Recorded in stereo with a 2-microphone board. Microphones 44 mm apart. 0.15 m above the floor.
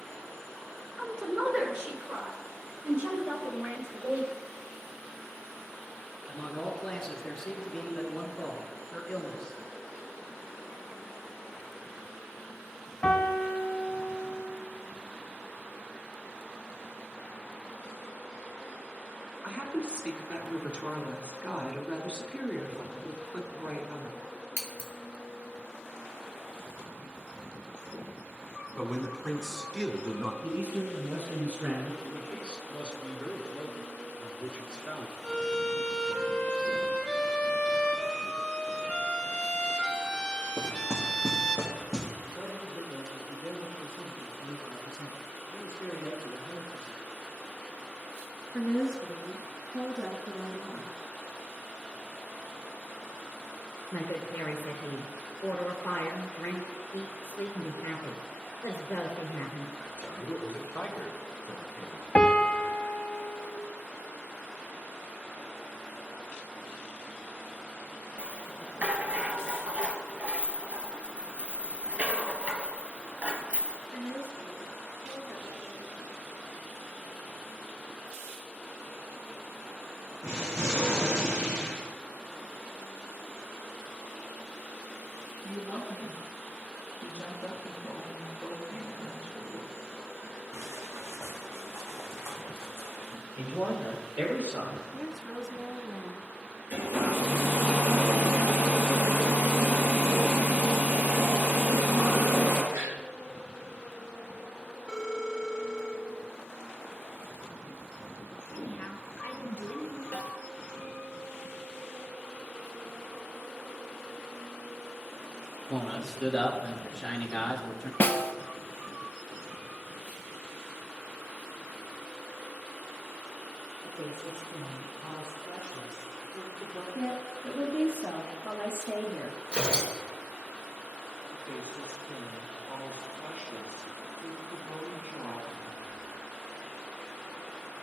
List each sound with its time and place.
1.0 s a woman speaking: 20° right (ahead or behind), 1.6 m; by 4.3 s 70° right (ahead or behind), 4.5 m
6.3 s a man speaking: 15° left (ahead or behind), 2 m
13.0 s a piano: 30° left (ahead or behind), 0.8 m
19.4 s a woman speaking: 30° right (ahead or behind), 1.5 m
24.6 s scissors: 35° right (ahead or behind), 1.8 m
28.8 s a man speaking: 5° left (ahead or behind), 1.4 m
30.4 s a man speaking: 55° right (ahead or behind), 3.5 m
32.0 s a man speaking: 20° left (ahead or behind), 1.8 m
35.2 s a violin: 5° left (ahead or behind), 3.5 m
40.6 s knocking: 10° right (ahead or behind), 3 m
42.2 s a man speaking: 75° right (ahead or behind), 3.5 m
48.5 s a woman speaking: 5° left (ahead or behind), 4 m
53.9 s a woman speaking: 50° left (ahead or behind), 2.5 m
59.8 s a man speaking: 35° left (ahead or behind), 1.7 m
62.1 s a piano: 25° left (ahead or behind), 0.6 m
68.2 s a rattle: 45° right (ahead or behind), 1.4 m
73.9 s a woman speaking: 50° right (ahead or behind), 2.0 m
80.2 s an explosion: 70° right (ahead or behind), 3 m
85.4 s a woman speaking: 40° right (ahead or behind), 3 m
90.5 s footsteps: 80° right, 1.3 m; by 93.2 s 60° right (ahead or behind), 3.5 m
93.4 s a man speaking: 70° right (ahead or behind), 3.5 m
94.9 s a woman speaking: 5° left (ahead or behind), 1.4 m
96.7 s a hair dryer: 55° right (ahead or behind), 4 m
102.7 s a gasp: 60° right (ahead or behind), 0.8 m
104.9 s a phone ringing: 25° right (ahead or behind), 1.2 m
108.5 s a woman speaking: 40° left (ahead or behind), 1.8 m
110.1 s a snare drum: 40° left (ahead or behind), 1.6 m
115.7 s a man speaking: centre (ahead or behind), 2.5 m
118.0 s a snare drum: 50° left (ahead or behind), 0.6 m
123.8 s a man speaking: 65° right (ahead or behind), 3 m
127.0 s a woman speaking: 45° right (ahead or behind), 1.9 m
129.5 s tearing paper: 20° right (ahead or behind), 4 m
131.3 s a man speaking: 40° right (ahead or behind), 3.5 m
135.5 s a cupboard door: 10° right (ahead or behind), 3.5 m